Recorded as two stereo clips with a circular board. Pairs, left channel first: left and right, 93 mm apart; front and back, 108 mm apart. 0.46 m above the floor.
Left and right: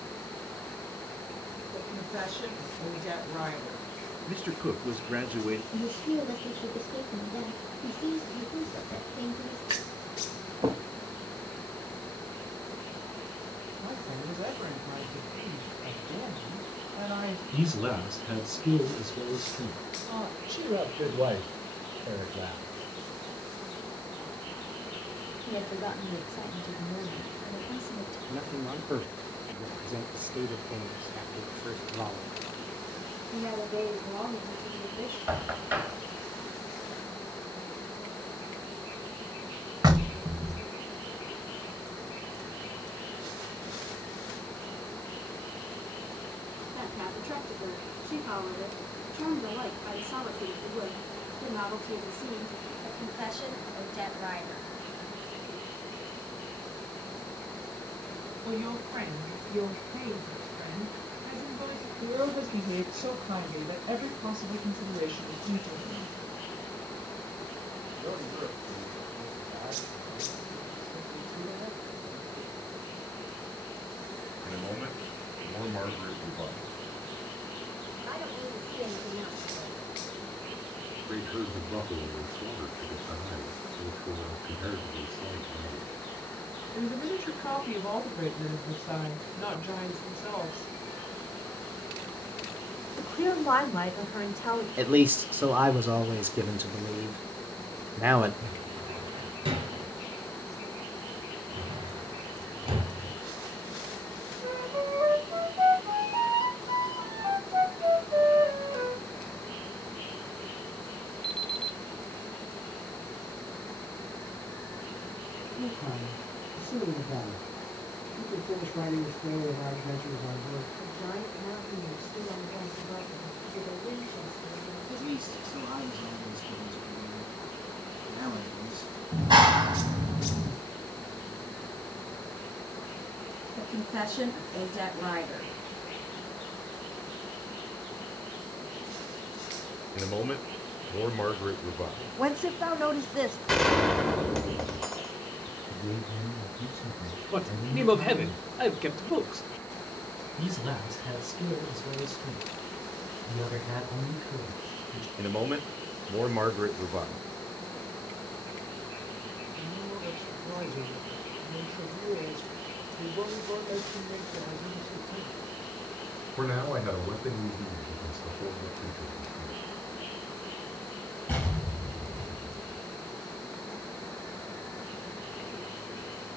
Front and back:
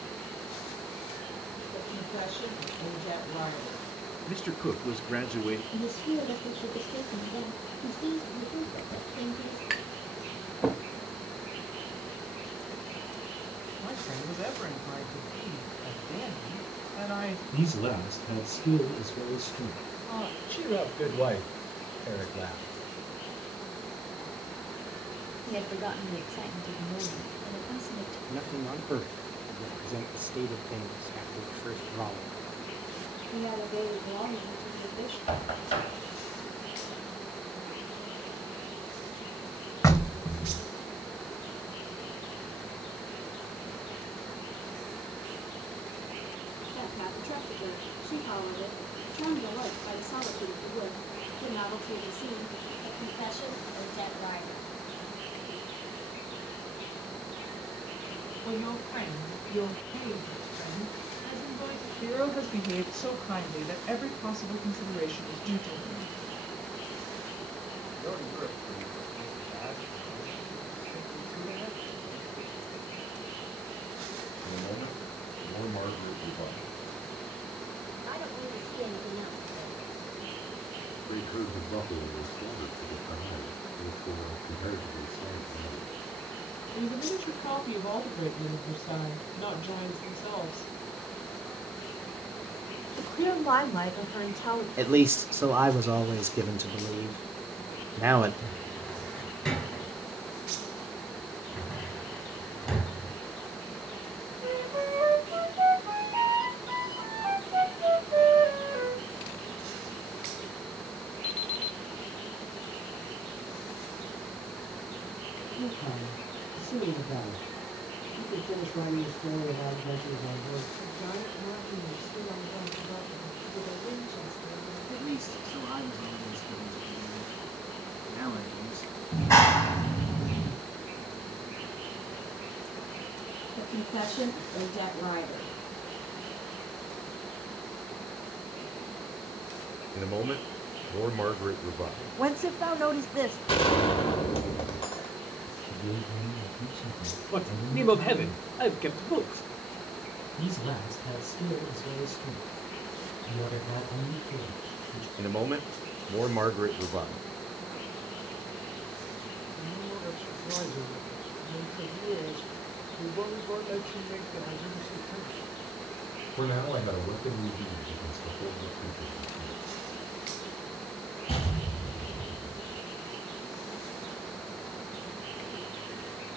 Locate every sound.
1.7 s a woman speaking: 15° right, 4.5 m; by 3.9 s 20° right, 3 m
4.3 s a man speaking: 65° right, 0.8 m
5.7 s a woman speaking: 25° left, 3 m
9.7 s tapping: 90° right, 1.9 m
13.8 s a man speaking: 90° right, 2.5 m
17.5 s a man speaking: 10° right, 3.5 m
20.1 s a man speaking: 70° right, 2 m
25.5 s a woman speaking: 90° left, 0.9 m
28.3 s a man speaking: 130° right, 0.7 m
33.3 s a woman speaking: 20° right, 5 m
35.3 s knocking: 20° right, 5 m
39.8 s knocking: 55° right, 1.4 m
46.8 s a woman speaking: 25° right, 5 m
52.8 s a woman speaking: 10° right, 3 m
58.5 s a woman speaking: 55° right, 3.5 m
62.0 s a woman speaking: 85° right, 1.9 m
68.0 s a man speaking: 110° right, 2.5 m
74.5 s a man speaking: straight ahead, 3.5 m
78.0 s a woman speaking: 145° right, 1.8 m
81.1 s a man speaking: 20° right, 4.5 m
86.7 s a woman speaking: 20° left, 2.5 m
93.0 s a woman speaking: 40° left, 1.4 m
94.8 s a man speaking: 135° right, 0.9 m
98.4 s a cupboard door: 85° right, 2 m
104.4 s a flute: 135° right, 2.5 m
111.2 s an alarm clock: 5° left, 1.3 m
115.6 s a man speaking: 20° left, 4 m
120.8 s a woman speaking: 30° left, 1.4 m
124.9 s a man speaking: 115° right, 3.5 m
129.1 s a clap: 60° right, 3 m
133.6 s a woman speaking: 30° right, 4 m
139.9 s a man speaking: 150° left, 0.8 m
142.2 s a woman speaking: 150° right, 0.7 m
143.5 s a gunshot: 5° left, 1.2 m
145.7 s a man speaking: 30° left, 1.8 m
147.3 s a man speaking: 15° right, 1.1 m
150.4 s a man speaking: 5° right, 4.5 m
155.2 s a man speaking: 140° right, 0.8 m
159.6 s a man speaking: 105° right, 1.9 m
166.4 s a man speaking: 10° right, 4.5 m
171.3 s an explosion: 20° left, 4.5 m